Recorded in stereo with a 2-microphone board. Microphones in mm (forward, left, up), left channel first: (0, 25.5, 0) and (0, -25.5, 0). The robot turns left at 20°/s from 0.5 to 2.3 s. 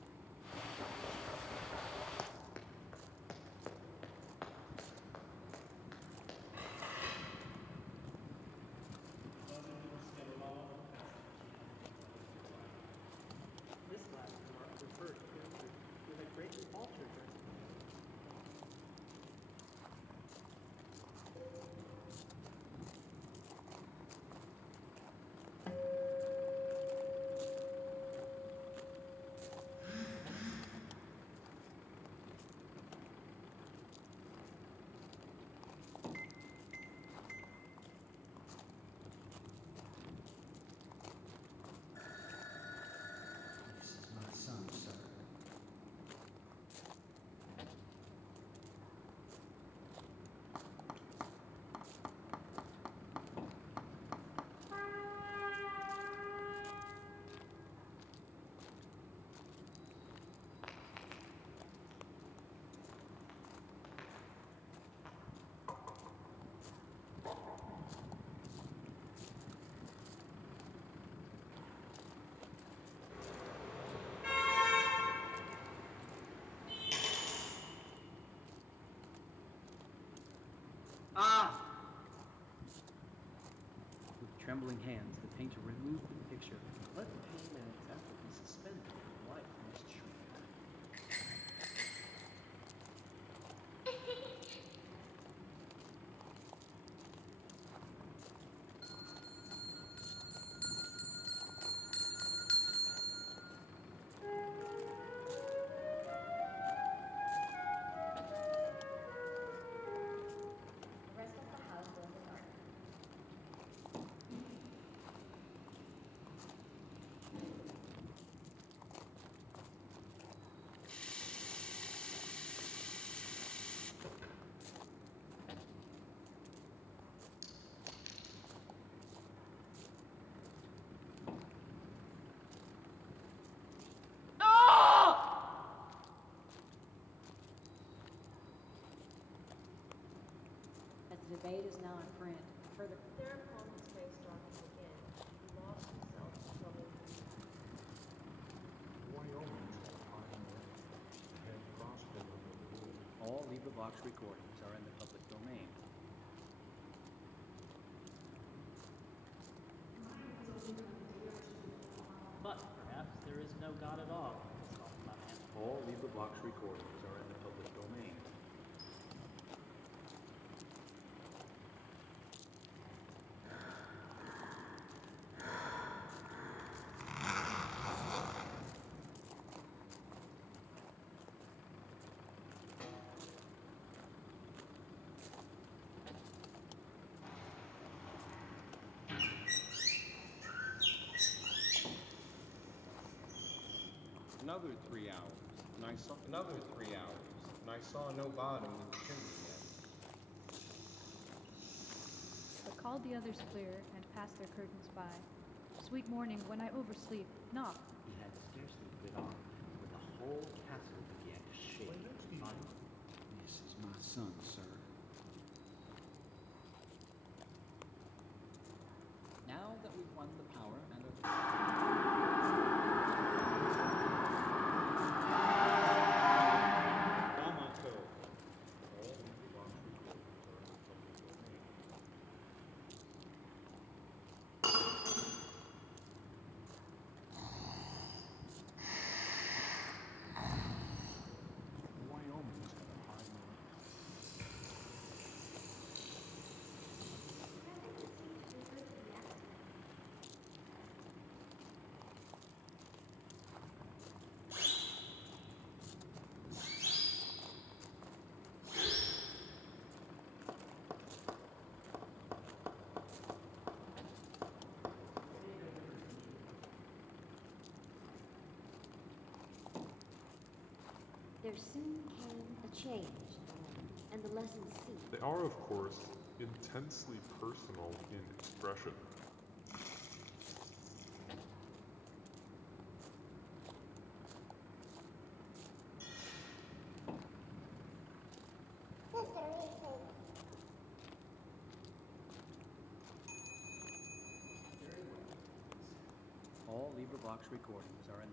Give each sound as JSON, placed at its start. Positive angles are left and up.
{"t": 0.5, "sound": "knocking", "side_deg": -45, "distance_m": 5.0}
{"t": 2.2, "sound": "running footsteps", "side_deg": 25, "distance_m": 1.6}
{"t": 6.5, "sound": "dishes clattering", "side_deg": -45, "distance_m": 3.0}
{"t": 9.3, "sound": "a man speaking", "side_deg": 5, "distance_m": 8.0}
{"t": 13.9, "sound": "a woman speaking", "side_deg": 45, "distance_m": 1.9}
{"t": 17.4, "sound": "a crack", "side_deg": -50, "distance_m": 6.5}
{"t": 21.4, "sound": "a cowbell", "side_deg": -40, "distance_m": 7.5}
{"t": 25.7, "sound": "a guitar", "side_deg": 40, "distance_m": 0.8}
{"t": 29.7, "sound": "a phone buzzing", "side_deg": -45, "distance_m": 6.0}
{"t": 36.1, "sound": "a microwave", "side_deg": -15, "distance_m": 0.8}
{"t": 42.0, "sound": "a phone ringing", "side_deg": 75, "distance_m": 2.5}
{"t": 43.6, "sound": "a man speaking", "side_deg": -50, "distance_m": 3.5}
{"t": 50.5, "sound": "tapping", "side_deg": -20, "distance_m": 0.7}
{"t": 54.7, "sound": "a trumpet", "side_deg": -45, "distance_m": 3.0}
{"t": 60.6, "sound": "footsteps", "side_deg": 5, "distance_m": 3.5}
{"t": 65.7, "sound": "tapping", "side_deg": 25, "distance_m": 1.5}
{"t": 67.2, "sound": "tapping", "side_deg": -45, "distance_m": 2.5}
{"t": 73.1, "sound": "a car horn", "side_deg": -25, "distance_m": 6.0}
{"t": 76.9, "sound": "a dropped coin", "side_deg": 0, "distance_m": 5.5}
{"t": 81.2, "sound": "a scream", "side_deg": 0, "distance_m": 0.7}
{"t": 84.2, "sound": "a man speaking", "side_deg": -35, "distance_m": 0.7}
{"t": 86.9, "sound": "a man speaking", "side_deg": -15, "distance_m": 1.3}
{"t": 90.9, "sound": "a bicycle bell", "side_deg": 25, "distance_m": 2.5}
{"t": 93.8, "sound": "a giggle", "side_deg": 30, "distance_m": 2.0}
{"t": 98.8, "sound": "a bell", "side_deg": 25, "distance_m": 2.5}
{"t": 104.2, "sound": "a flute", "side_deg": 35, "distance_m": 6.0}
{"t": 111.1, "sound": "a woman speaking", "side_deg": -50, "distance_m": 3.0}
{"t": 114.3, "sound": "a whoosh", "side_deg": -25, "distance_m": 9.0}
{"t": 120.8, "sound": "a running tap", "side_deg": 20, "distance_m": 0.6}
{"t": 124.0, "sound": "a whoosh", "side_deg": -45, "distance_m": 1.0}
{"t": 127.4, "sound": "a clink", "side_deg": -70, "distance_m": 3.0}
{"t": 134.4, "sound": "a scream", "side_deg": -25, "distance_m": 0.7}
{"t": 141.1, "sound": "a woman speaking", "side_deg": -20, "distance_m": 1.2}
{"t": 143.1, "sound": "a woman speaking", "side_deg": 25, "distance_m": 1.8}
{"t": 149.0, "sound": "a man speaking", "side_deg": -65, "distance_m": 2.5}
{"t": 153.2, "sound": "a man speaking", "side_deg": -10, "distance_m": 0.8}
{"t": 159.9, "sound": "a woman speaking", "side_deg": -65, "distance_m": 6.5}
{"t": 162.4, "sound": "a man speaking", "side_deg": 15, "distance_m": 1.6}
{"t": 165.6, "sound": "a man speaking", "side_deg": 35, "distance_m": 1.7}
{"t": 168.8, "sound": "a squeak", "side_deg": 5, "distance_m": 4.0}
{"t": 173.4, "sound": "breathing", "side_deg": -55, "distance_m": 5.5}
{"t": 176.6, "sound": "a zipper", "side_deg": 10, "distance_m": 1.5}
{"t": 182.8, "sound": "a snare drum", "side_deg": 25, "distance_m": 1.3}
{"t": 187.2, "sound": "a sliding door", "side_deg": 20, "distance_m": 5.5}
{"t": 189.2, "sound": "a bird", "side_deg": -65, "distance_m": 0.7}
{"t": 194.4, "sound": "a man speaking", "side_deg": -10, "distance_m": 0.7}
{"t": 196.2, "sound": "a man speaking", "side_deg": 5, "distance_m": 1.9}
{"t": 198.9, "sound": "a running tap", "side_deg": -45, "distance_m": 4.0}
{"t": 202.7, "sound": "a woman speaking", "side_deg": -10, "distance_m": 0.6}
{"t": 208.1, "sound": "a man speaking", "side_deg": 30, "distance_m": 1.4}
{"t": 211.9, "sound": "a man speaking", "side_deg": -65, "distance_m": 1.5}
{"t": 213.3, "sound": "a man speaking", "side_deg": -35, "distance_m": 0.8}
{"t": 219.4, "sound": "a man speaking", "side_deg": -20, "distance_m": 0.8}
{"t": 221.2, "sound": "a siren", "side_deg": 45, "distance_m": 2.0}
{"t": 227.4, "sound": "a man speaking", "side_deg": -30, "distance_m": 1.3}
{"t": 228.9, "sound": "a man speaking", "side_deg": -25, "distance_m": 1.9}
{"t": 234.6, "sound": "breaking glass", "side_deg": -70, "distance_m": 7.5}
{"t": 237.3, "sound": "snoring", "side_deg": -45, "distance_m": 2.0}
{"t": 242.0, "sound": "a man speaking", "side_deg": -5, "distance_m": 0.7}
{"t": 243.8, "sound": "a running tap", "side_deg": -45, "distance_m": 6.0}
{"t": 247.6, "sound": "a woman speaking", "side_deg": -35, "distance_m": 5.5}
{"t": 254.5, "sound": "a siren", "side_deg": -50, "distance_m": 3.0}
{"t": 260.5, "sound": "tapping", "side_deg": -50, "distance_m": 1.0}
{"t": 265.3, "sound": "a man speaking", "side_deg": -45, "distance_m": 7.0}
{"t": 271.4, "sound": "a woman speaking", "side_deg": -25, "distance_m": 1.1}
{"t": 275.1, "sound": "a man speaking", "side_deg": 55, "distance_m": 1.0}
{"t": 279.7, "sound": "a crack", "side_deg": 60, "distance_m": 0.8}
{"t": 286.0, "sound": "dishes clattering", "side_deg": -50, "distance_m": 9.0}
{"t": 289.1, "sound": "a child speaking", "side_deg": -65, "distance_m": 1.3}
{"t": 293.0, "sound": "a chime", "side_deg": -70, "distance_m": 2.5}
{"t": 294.8, "sound": "a man speaking", "side_deg": -70, "distance_m": 3.5}
{"t": 296.7, "sound": "a man speaking", "side_deg": -15, "distance_m": 0.7}